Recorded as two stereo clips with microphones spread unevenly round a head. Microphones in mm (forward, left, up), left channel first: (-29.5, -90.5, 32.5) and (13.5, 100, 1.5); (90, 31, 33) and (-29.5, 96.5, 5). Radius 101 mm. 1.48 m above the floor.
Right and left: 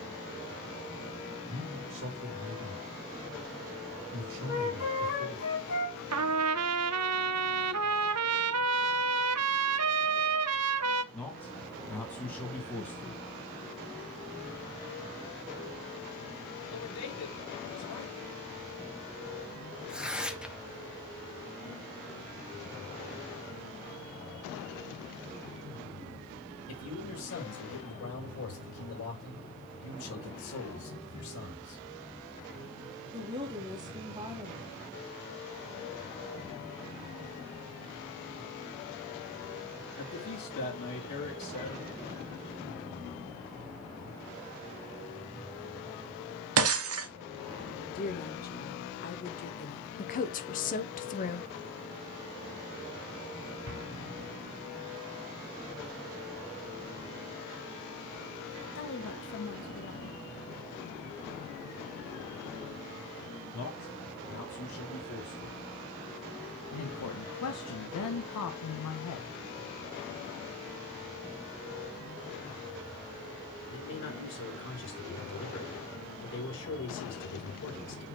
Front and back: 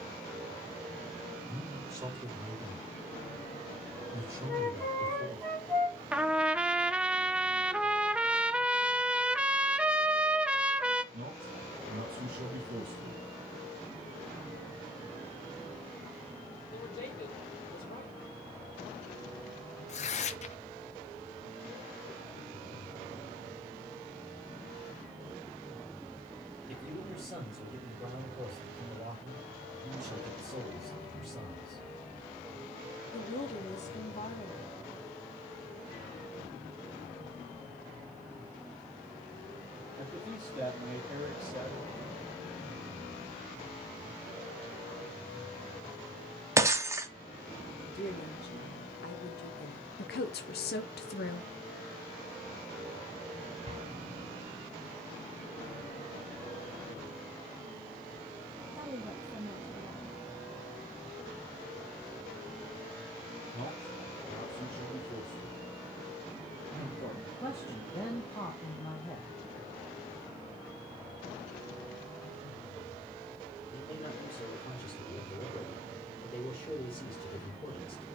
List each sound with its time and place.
1.5 s a man speaking: 90° left, 2.5 m
4.5 s a flute: 115° right, 4 m
6.1 s a trumpet: 65° left, 0.8 m
11.1 s a man speaking: straight behind, 1.9 m
16.7 s a woman speaking: 100° right, 5 m
19.9 s tearing paper: 15° right, 0.8 m
26.7 s a man speaking: 115° right, 5.5 m
33.1 s a woman speaking: 5° left, 3 m
40.0 s a man speaking: 125° right, 4 m
46.6 s breaking glass: 75° left, 1.4 m
48.0 s a woman speaking: 55° right, 1.7 m
50.0 s a woman speaking: 50° right, 1.0 m
53.7 s an explosion: 105° left, 2 m
58.8 s a woman speaking: 130° right, 2 m
63.5 s a man speaking: 95° right, 3.5 m
66.7 s a man speaking: 105° right, 1.5 m
73.7 s a man speaking: 90° right, 6 m